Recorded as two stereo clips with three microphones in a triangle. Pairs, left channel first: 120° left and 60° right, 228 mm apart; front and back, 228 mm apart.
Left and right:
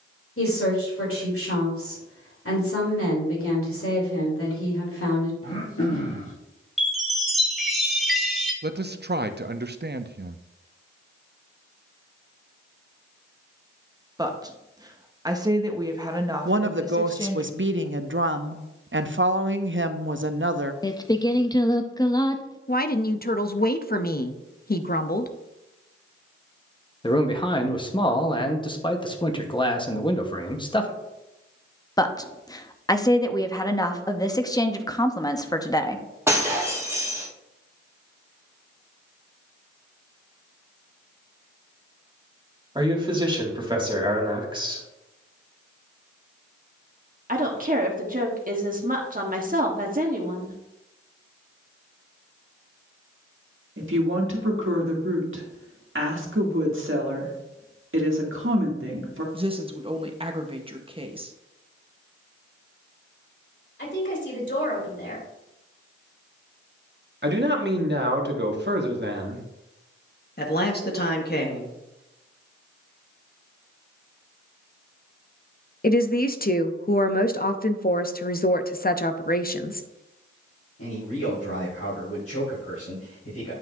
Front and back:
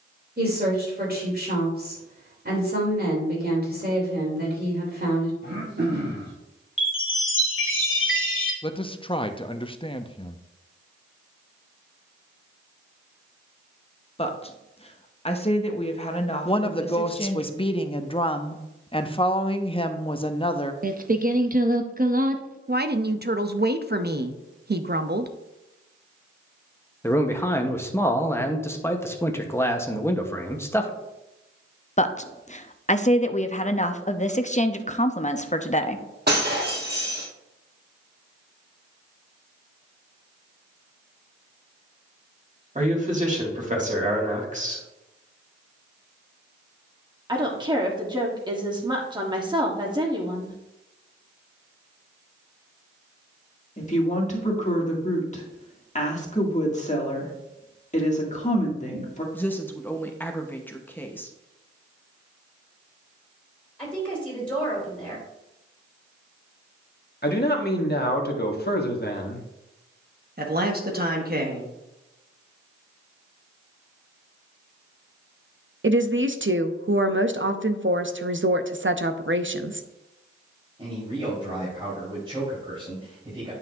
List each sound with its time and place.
0.4 s a woman speaking: 135° left, 3 m
5.4 s throat clearing: 135° left, 3.5 m
6.8 s a chime: 30° left, 1.5 m
8.6 s a man speaking: 55° right, 0.5 m
14.2 s a woman speaking: 10° right, 0.9 m
16.4 s a woman speaking: 60° right, 0.6 m
20.8 s singing: 175° right, 0.6 m
22.7 s a woman speaking: 155° left, 0.6 m
27.0 s a man speaking: 70° left, 0.9 m
32.0 s a woman speaking: 50° left, 0.7 m
36.3 s breaking glass: 140° right, 2.5 m
42.8 s a man speaking: 130° right, 1.9 m
47.3 s a woman speaking: 110° right, 1.2 m
53.8 s a woman speaking: 55° right, 1.9 m
59.3 s a woman speaking: 70° right, 0.9 m
63.8 s a woman speaking: 85° left, 3.5 m
67.2 s a man speaking: 35° right, 1.3 m
70.4 s a man speaking: 150° left, 1.5 m
75.8 s a woman speaking: 165° left, 0.7 m
80.8 s a man speaking: 110° left, 4 m